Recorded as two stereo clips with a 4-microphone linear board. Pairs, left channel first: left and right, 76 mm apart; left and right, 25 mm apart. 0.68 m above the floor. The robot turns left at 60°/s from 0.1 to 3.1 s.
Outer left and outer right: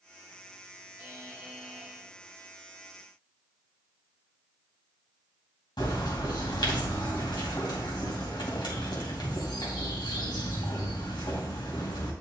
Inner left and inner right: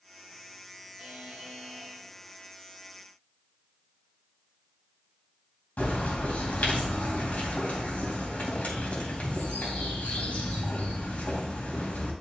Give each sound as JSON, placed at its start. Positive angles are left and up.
{"t": 1.0, "sound": "a buzzer", "azimuth_deg": -155, "distance_m": 4.0}
{"t": 5.8, "sound": "a bird", "side_deg": 85, "distance_m": 2.5}